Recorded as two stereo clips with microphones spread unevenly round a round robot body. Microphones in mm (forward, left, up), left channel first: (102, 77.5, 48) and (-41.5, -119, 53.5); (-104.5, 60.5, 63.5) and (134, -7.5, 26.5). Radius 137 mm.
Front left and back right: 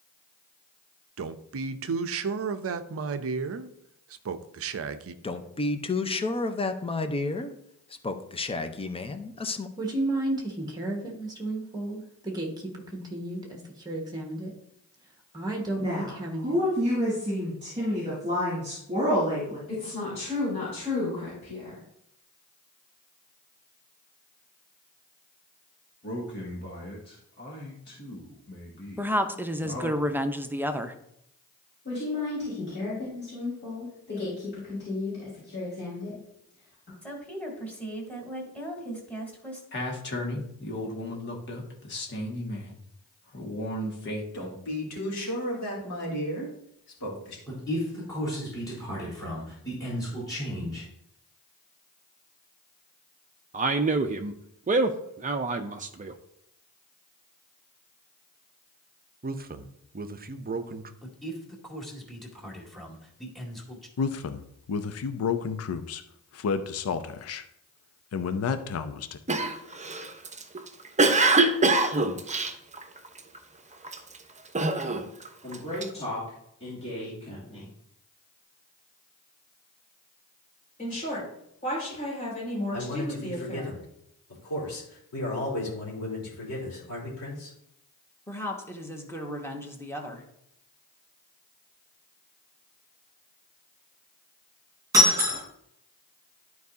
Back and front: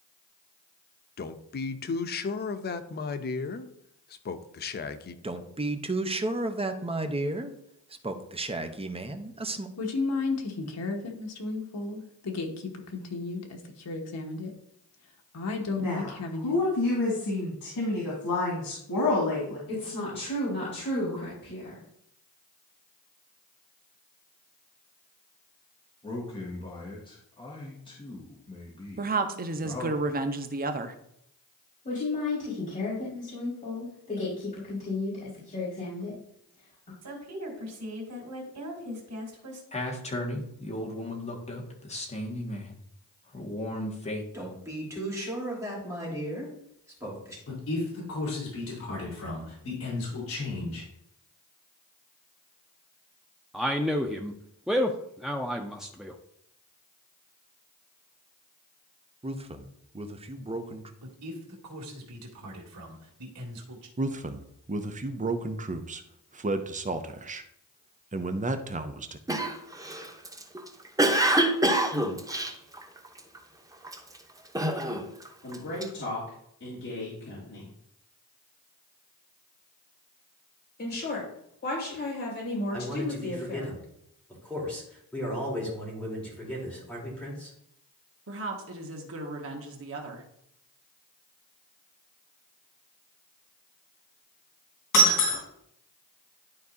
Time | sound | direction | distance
1.2 | a man speaking | 145° right | 0.6 m
5.2 | a man speaking | 10° left | 0.7 m
9.8 | a woman speaking | 160° left | 1.3 m
15.8 | a woman speaking | 165° left | 2.5 m
19.7 | a woman speaking | 115° left | 4.5 m
26.0 | a man speaking | 90° left | 1.7 m
29.0 | a woman speaking | 45° right | 0.7 m
31.9 | a woman speaking | 105° left | 4 m
37.0 | a woman speaking | 30° right | 2 m
39.7 | a man speaking | 100° left | 1.8 m
44.3 | a man speaking | 60° left | 3 m
47.5 | a man speaking | 130° left | 4 m
53.5 | a man speaking | 90° right | 0.5 m
59.2 | a man speaking | 75° right | 0.7 m
61.0 | a man speaking | 35° right | 1.9 m
64.0 | a man speaking | 40° left | 0.6 m
69.3 | a cough | 75° right | 0.8 m
75.4 | a woman speaking | 120° left | 3 m
80.8 | a woman speaking | 110° left | 4.5 m
82.7 | a man speaking | 75° left | 3.5 m
88.3 | a woman speaking | 25° right | 1.6 m
94.9 | breaking glass | 155° left | 4 m